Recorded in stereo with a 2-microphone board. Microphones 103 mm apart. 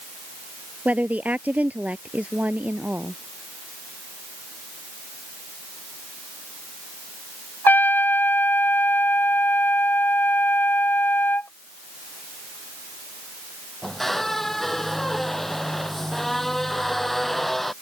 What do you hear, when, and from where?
0.8 s a woman speaking: 15° right (ahead or behind)
7.7 s a trumpet: 20° left (ahead or behind)
13.8 s a squeak: 5° left (ahead or behind)